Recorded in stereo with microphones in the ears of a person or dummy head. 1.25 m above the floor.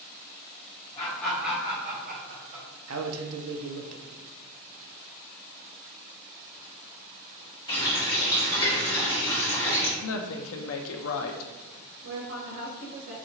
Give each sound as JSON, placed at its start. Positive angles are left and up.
{"t": 1.0, "sound": "laughter", "side_deg": 20, "distance_m": 1.2}
{"t": 2.9, "sound": "a man speaking", "side_deg": -75, "distance_m": 0.6}
{"t": 7.7, "sound": "a running tap", "side_deg": 25, "distance_m": 1.4}
{"t": 10.0, "sound": "a woman speaking", "side_deg": 75, "distance_m": 0.6}
{"t": 12.0, "sound": "a woman speaking", "side_deg": -70, "distance_m": 1.5}